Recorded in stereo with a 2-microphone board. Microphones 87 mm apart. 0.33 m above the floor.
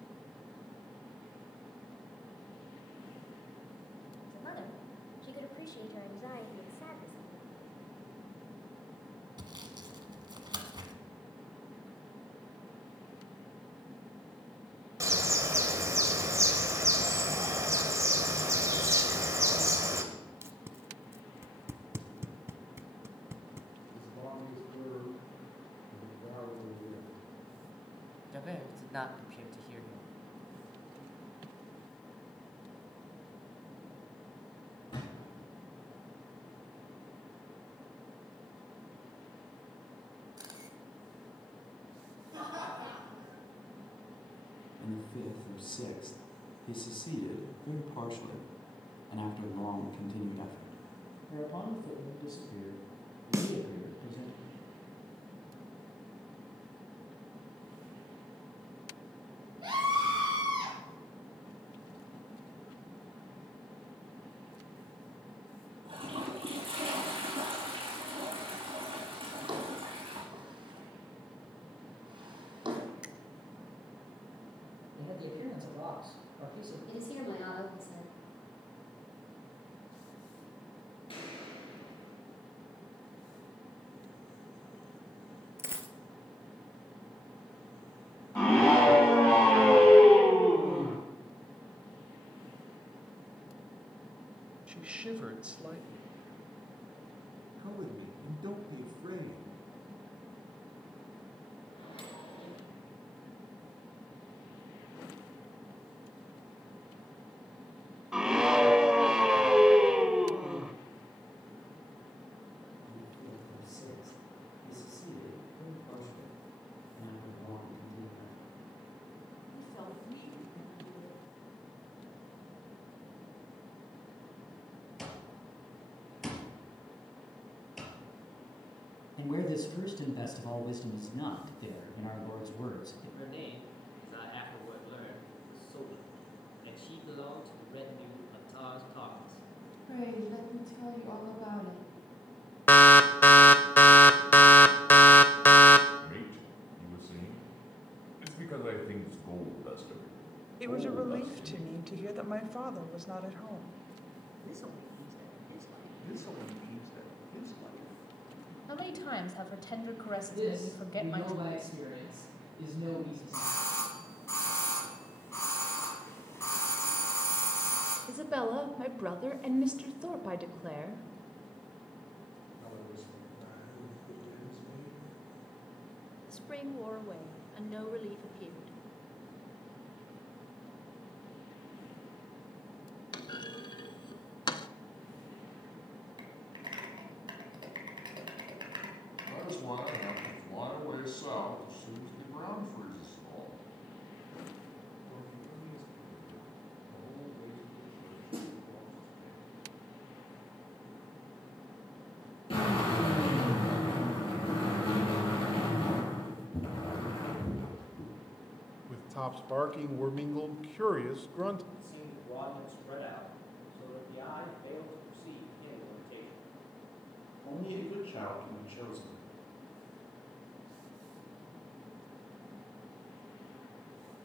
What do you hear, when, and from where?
4.3 s a woman speaking: 55° left (ahead or behind), 2.5 m; by 7.7 s 5° left (ahead or behind), 1.3 m
9.4 s sawing: 55° right (ahead or behind), 1.5 m
15.0 s a bird: 35° right (ahead or behind), 1.7 m
20.4 s tape being pulled: 30° right (ahead or behind), 0.8 m
23.9 s a man speaking: 75° left (ahead or behind), 6.5 m
28.3 s a man speaking: 5° right (ahead or behind), 1.5 m
34.9 s a thud: 60° left (ahead or behind), 8 m
40.4 s a camera shutter: 45° right (ahead or behind), 2.5 m
42.3 s laughter: 50° right (ahead or behind), 6.5 m
44.8 s a man speaking: 65° left (ahead or behind), 2.5 m
51.3 s a man speaking: 50° left (ahead or behind), 1.8 m
53.3 s a snare drum: 35° right (ahead or behind), 1.9 m
59.6 s a scream: 65° right (ahead or behind), 4 m
65.8 s a toilet flushing: 80° right, 4.5 m
69.2 s a drawer: 65° right (ahead or behind), 3.5 m
73.0 s a finger snap: 15° right (ahead or behind), 0.8 m
75.0 s a man speaking: 55° right (ahead or behind), 5.5 m
76.9 s a woman speaking: 85° left, 8.5 m
81.1 s an explosion: 80° left, 5 m
85.6 s a dropped coin: 30° right (ahead or behind), 1.6 m
88.3 s a scream: 25° left (ahead or behind), 2.5 m
94.7 s a woman speaking: 15° right (ahead or behind), 1.3 m
97.6 s a man speaking: 55° right (ahead or behind), 2.5 m
101.8 s a microwave: 75° left (ahead or behind), 3.5 m
108.1 s a scream: 5° right (ahead or behind), 1.1 m
112.9 s a man speaking: 45° left (ahead or behind), 6 m
119.5 s a woman speaking: 45° left (ahead or behind), 3.5 m
125.0 s an alarm clock: centre (ahead or behind), 4 m
129.2 s a man speaking: 50° left (ahead or behind), 2.5 m
133.2 s a man speaking: 65° left (ahead or behind), 3.5 m
139.9 s a woman speaking: 50° left (ahead or behind), 2.5 m
142.7 s an alarm: 20° left (ahead or behind), 0.9 m
146.0 s a man speaking: 25° left (ahead or behind), 1.7 m
150.6 s a woman speaking: 5° right (ahead or behind), 1.2 m
154.4 s a man speaking: 35° right (ahead or behind), 2.5 m
156.0 s a man speaking: 30° left (ahead or behind), 2 m
158.7 s a woman speaking: 45° left (ahead or behind), 1.4 m
160.3 s a man speaking: 65° right (ahead or behind), 3 m
163.3 s a doorbell: 30° left (ahead or behind), 3 m
168.1 s a woman speaking: 10° right (ahead or behind), 0.9 m
172.6 s a man speaking: 75° left (ahead or behind), 8 m
176.3 s a woman speaking: 10° left (ahead or behind), 1.0 m
183.1 s a clunk: 60° left (ahead or behind), 0.5 m
186.2 s typing on a keyboard: 60° right (ahead or behind), 2.5 m
189.3 s a man speaking: 55° left (ahead or behind), 3 m
195.1 s a man speaking: 80° left, 7.5 m
198.3 s a snare drum: 85° right, 6.5 m
202.5 s a drill: 80° left, 6.5 m
208.9 s a man speaking: 5° right (ahead or behind), 1.0 m
211.7 s a man speaking: 65° left (ahead or behind), 6.5 m
217.4 s a man speaking: 80° left, 6.5 m